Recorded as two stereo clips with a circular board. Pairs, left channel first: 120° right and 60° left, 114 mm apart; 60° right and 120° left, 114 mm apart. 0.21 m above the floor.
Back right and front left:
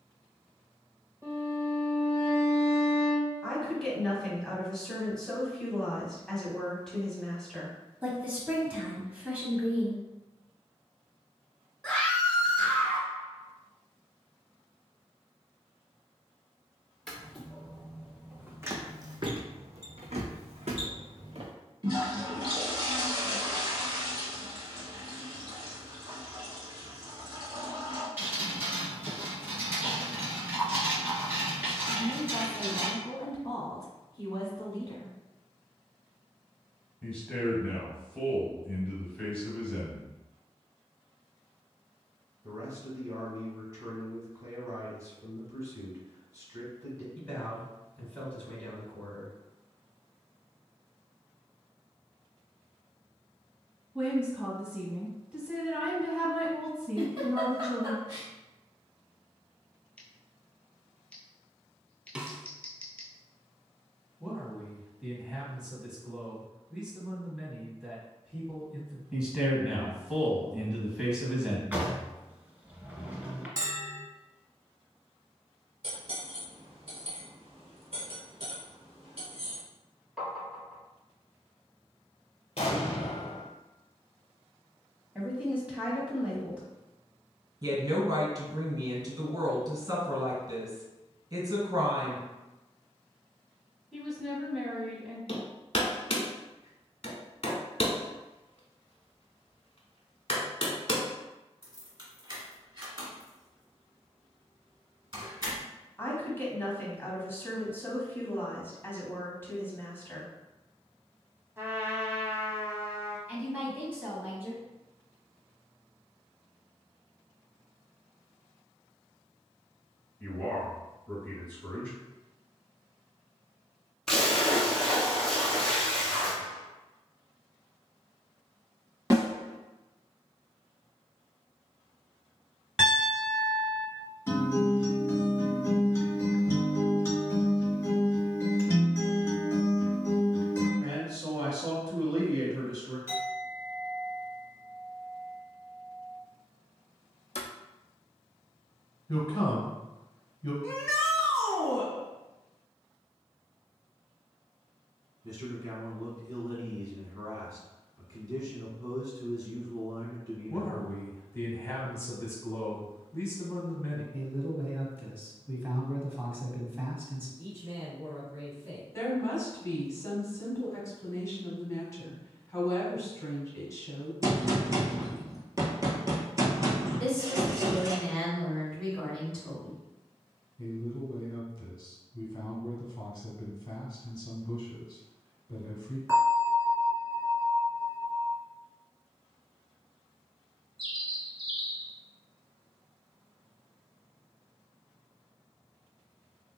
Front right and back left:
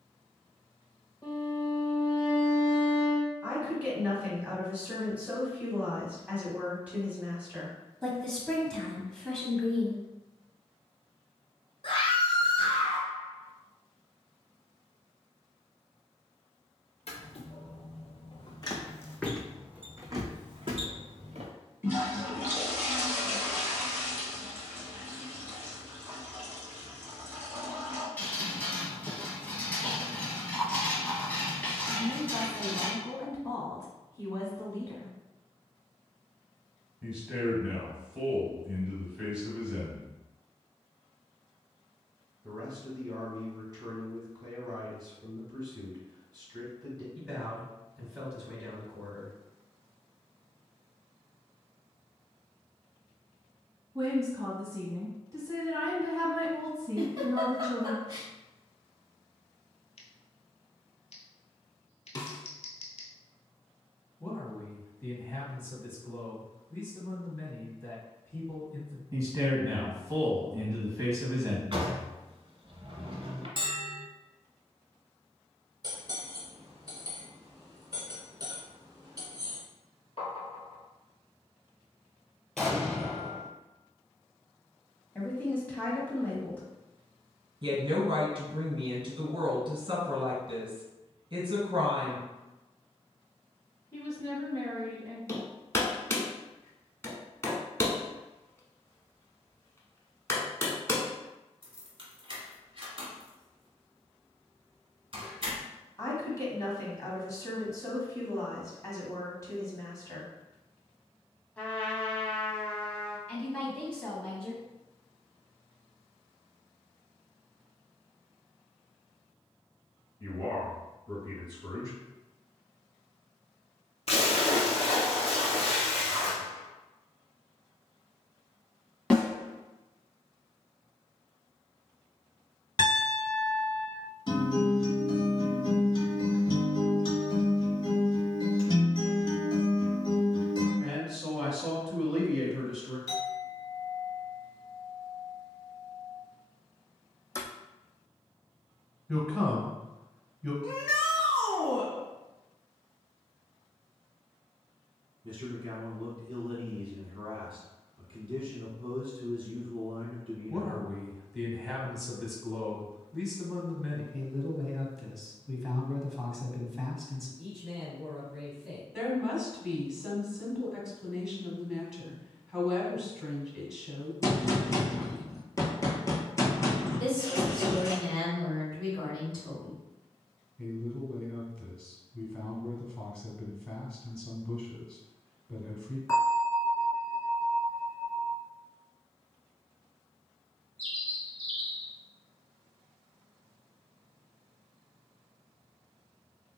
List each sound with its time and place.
1.2 s a violin: 5° right, 1.6 m
3.4 s a woman speaking: 165° left, 1.3 m
8.0 s a woman speaking: 10° left, 1.1 m
11.8 s a scream: 40° right, 1.8 m
17.1 s footsteps: 35° right, 1.4 m; by 21.5 s 95° left, 1.2 m
21.8 s a toilet flushing: 55° left, 2.0 m
28.2 s dripping: 5° left, 1.4 m
31.9 s a woman speaking: 105° right, 1.3 m
37.0 s a man speaking: straight behind, 1.3 m
42.4 s a man speaking: 95° left, 1.7 m
47.1 s a man speaking: 175° right, 1.1 m
54.0 s a woman speaking: 130° left, 1.5 m
57.0 s a giggle: 85° left, 1.1 m
60.0 s scissors: 40° right, 0.8 m
62.1 s a snare drum: 15° right, 0.6 m
64.2 s a man speaking: 15° right, 1.3 m
69.1 s a man speaking: 135° left, 1.3 m
71.7 s a drawer: 130° left, 0.9 m
73.6 s a bell: 105° left, 0.5 m
75.8 s cutlery clinking: 70° left, 1.4 m
80.2 s tapping: 25° right, 1.2 m
82.6 s an explosion: 150° right, 0.9 m
85.2 s a woman speaking: straight ahead, 1.3 m
87.6 s a woman speaking: 95° left, 1.8 m
93.9 s a woman speaking: 30° right, 1.7 m
95.3 s hammering: 125° right, 0.8 m
101.6 s keys jangling: 95° left, 1.3 m
106.0 s a woman speaking: 75° right, 1.1 m
111.6 s a trumpet: 10° left, 0.9 m
113.3 s a woman speaking: 10° left, 1.1 m
120.2 s a man speaking: 55° right, 1.7 m
124.1 s a splash: 35° right, 1.2 m
129.1 s a snare drum: 20° left, 1.2 m
132.8 s a piano: 25° right, 1.9 m
134.3 s a guitar: 60° right, 1.9 m
140.8 s a man speaking: 35° left, 1.5 m
143.1 s a clink: straight ahead, 1.6 m
147.3 s footsteps: 125° right, 0.5 m
149.1 s a man speaking: 145° right, 1.4 m
150.6 s a shout: 60° right, 1.7 m
155.2 s a man speaking: 100° left, 1.5 m
160.5 s a man speaking: 150° right, 1.1 m
164.1 s a man speaking: 25° left, 1.0 m
167.4 s a man speaking: 45° left, 1.5 m
168.9 s a woman speaking: 160° right, 1.2 m
174.2 s a gunshot: straight ahead, 0.9 m
177.0 s a woman speaking: 40° right, 1.9 m
180.6 s a man speaking: 140° right, 1.3 m
186.1 s a bell: straight ahead, 2.0 m
190.8 s a bird: 20° left, 2.0 m